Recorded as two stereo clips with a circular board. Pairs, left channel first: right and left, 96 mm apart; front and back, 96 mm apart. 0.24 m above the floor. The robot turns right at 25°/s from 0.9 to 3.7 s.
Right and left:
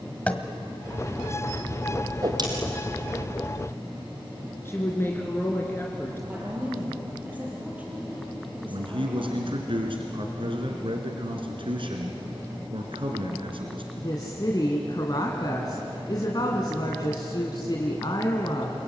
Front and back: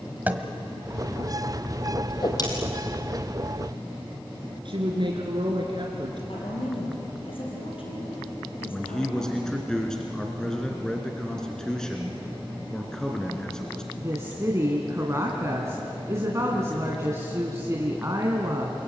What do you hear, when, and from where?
0.3 s tapping: 140° right, 1.4 m
2.1 s a whoosh: 40° left, 4 m; by 2.4 s 45° left, 4 m
4.7 s a woman speaking: 155° right, 2.5 m
6.3 s a woman speaking: 15° left, 6.5 m
8.7 s a man speaking: 85° left, 2.5 m
14.0 s a woman speaking: 125° right, 2.5 m